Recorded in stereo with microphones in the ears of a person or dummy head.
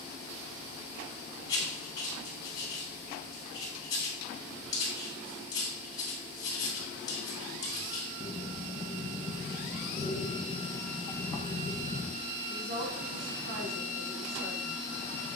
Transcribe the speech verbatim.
Result is surprising.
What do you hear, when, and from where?
1.5 s writing: 25° left (ahead or behind), 2.5 m
8.2 s breathing: 10° left (ahead or behind), 0.6 m
12.5 s a woman speaking: 55° right (ahead or behind), 1.8 m